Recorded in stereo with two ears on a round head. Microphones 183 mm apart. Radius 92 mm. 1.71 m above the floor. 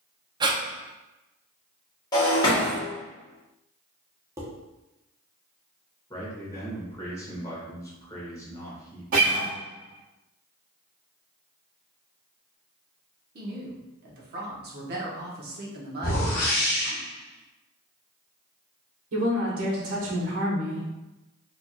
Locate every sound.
0.4 s breathing: 20° right (ahead or behind), 0.5 m
2.1 s breaking glass: 20° left (ahead or behind), 1.2 m
4.4 s dishes clattering: 15° right (ahead or behind), 1.0 m
6.1 s a man speaking: 15° left (ahead or behind), 1.6 m
9.1 s a guitar: 45° right (ahead or behind), 1.5 m
13.3 s a woman speaking: 50° right (ahead or behind), 1.2 m
16.0 s a whoosh: 45° left (ahead or behind), 0.9 m
19.1 s a woman speaking: 80° right, 1.4 m